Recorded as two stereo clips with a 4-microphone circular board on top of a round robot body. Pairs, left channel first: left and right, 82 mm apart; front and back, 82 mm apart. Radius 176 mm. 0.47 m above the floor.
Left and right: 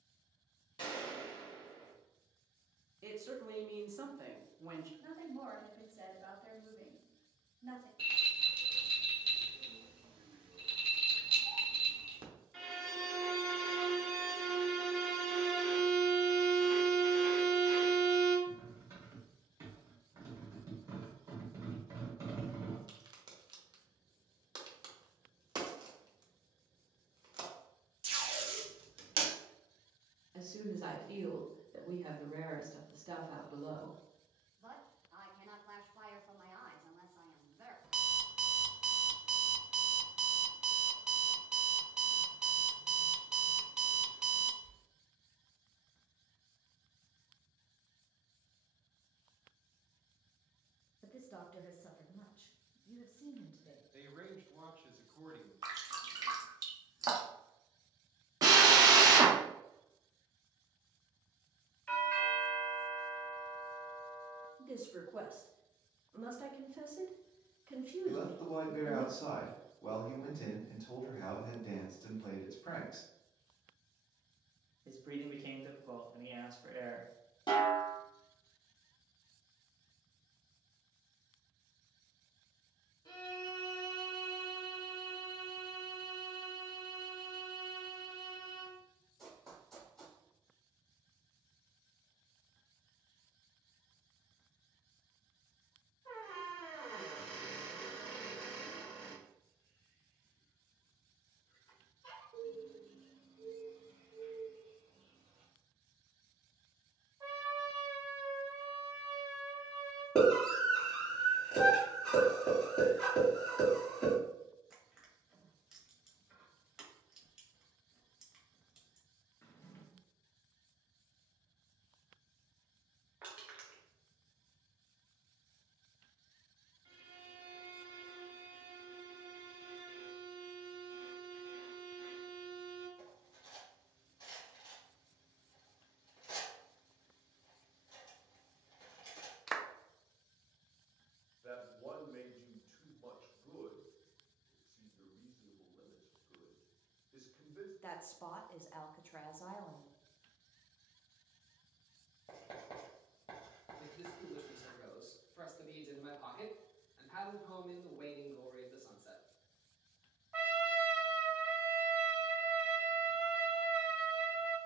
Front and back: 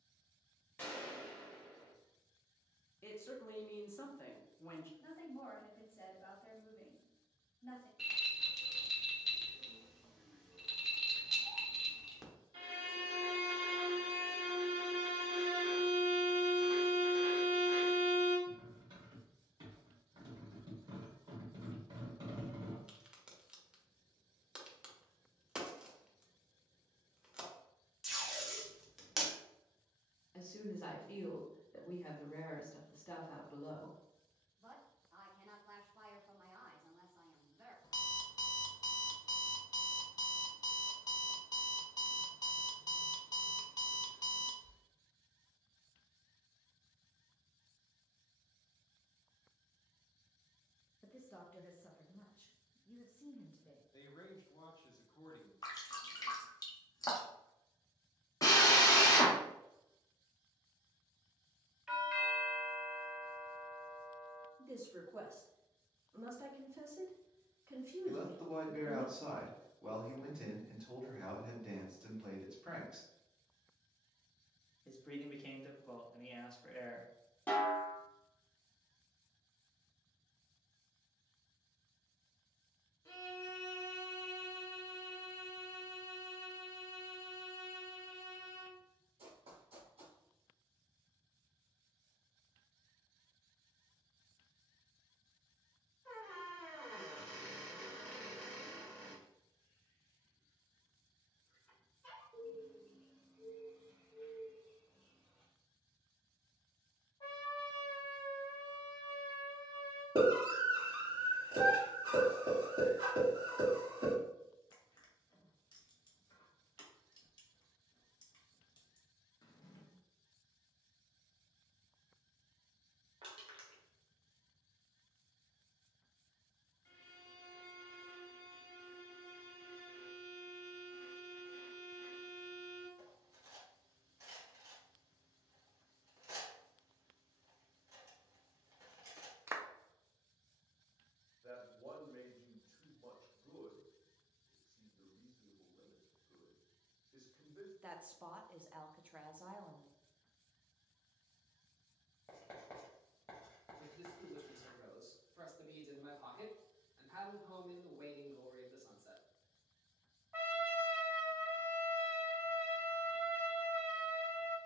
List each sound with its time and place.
0.8 s a gunshot: 65° left, 1.3 m
3.0 s a woman speaking: 50° right, 1.0 m
5.0 s a woman speaking: 50° right, 1.7 m
8.0 s a rattle: 95° right, 0.8 m
12.5 s a violin: 175° left, 1.4 m
18.5 s cutlery clinking: 140° right, 1.2 m
22.9 s a crack: 105° right, 1.1 m
28.0 s tape being pulled: 95° right, 0.7 m
30.3 s a woman speaking: 65° right, 1.3 m
34.6 s a woman speaking: 140° right, 1.1 m
37.8 s an alarm clock: 10° right, 0.5 m
44.6 s a whoosh: 105° right, 0.7 m
51.0 s a woman speaking: 45° left, 0.9 m
53.9 s a man speaking: 25° right, 1.0 m
55.6 s dripping: 45° right, 0.8 m
58.4 s a drill: 45° right, 0.9 m
61.9 s a doorbell: 110° left, 1.2 m
64.6 s a woman speaking: 145° right, 1.2 m
68.1 s a man speaking: 100° left, 1.8 m
74.8 s a man speaking: 80° right, 1.4 m
77.5 s a snare drum: 70° left, 1.2 m
83.0 s a violin: 55° left, 0.9 m
89.2 s running footsteps: 175° left, 1.5 m
96.0 s a squeak: 70° left, 1.8 m
102.3 s a bird: 95° right, 0.7 m
107.2 s a trumpet: 35° right, 1.0 m
110.2 s a scream: 170° left, 1.6 m
114.7 s crushing: 10° right, 1.3 m
119.4 s a drawer: 35° left, 0.6 m
123.2 s crushing: 160° right, 0.7 m
126.8 s a violin: 60° right, 1.2 m
133.0 s cutlery clinking: 125° left, 1.2 m
139.5 s a clap: 175° left, 0.6 m
141.4 s a man speaking: 160° right, 2.0 m
147.8 s a woman speaking: 125° left, 0.7 m
152.3 s writing: 65° left, 0.6 m
153.8 s a man speaking: 150° left, 1.6 m
160.3 s a trumpet: 145° right, 1.0 m